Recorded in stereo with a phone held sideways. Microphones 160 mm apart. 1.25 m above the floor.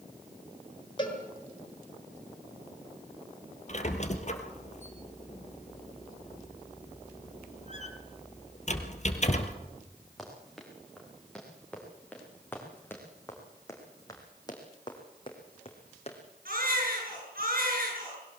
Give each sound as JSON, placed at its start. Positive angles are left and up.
{"t": 1.0, "sound": "a cowbell", "side_deg": 30, "distance_m": 5.5}
{"t": 3.7, "sound": "a squeak", "side_deg": 45, "distance_m": 2.0}
{"t": 10.2, "sound": "running footsteps", "side_deg": 0, "distance_m": 7.5}
{"t": 16.4, "sound": "a baby crying", "side_deg": -65, "distance_m": 8.5}